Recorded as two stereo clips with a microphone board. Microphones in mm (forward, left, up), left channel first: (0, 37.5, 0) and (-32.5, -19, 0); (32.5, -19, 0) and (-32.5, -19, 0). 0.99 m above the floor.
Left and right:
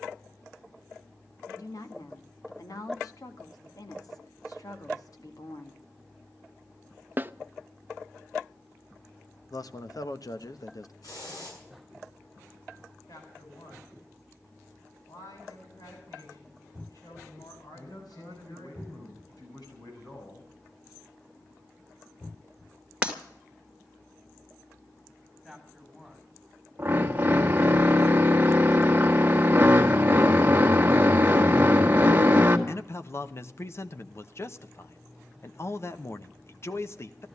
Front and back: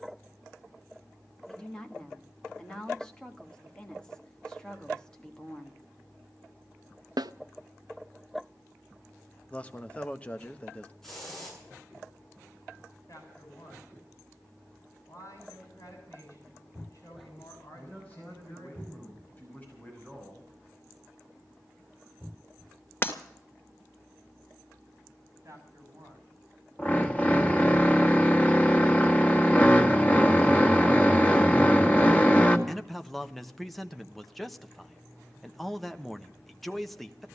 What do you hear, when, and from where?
1.5 s a woman speaking: 75° left, 1.9 m
7.2 s a snare drum: straight behind, 0.5 m
9.5 s a man speaking: 70° left, 0.9 m
11.0 s a hiss: 85° left, 8.5 m
13.1 s a man speaking: 40° left, 9 m
17.7 s a man speaking: 65° left, 5.5 m
23.0 s breaking glass: 50° right, 1.6 m
25.4 s a man speaking: 135° left, 7 m
26.8 s a drill: 65° right, 1.4 m
32.7 s a man speaking: 85° left, 0.9 m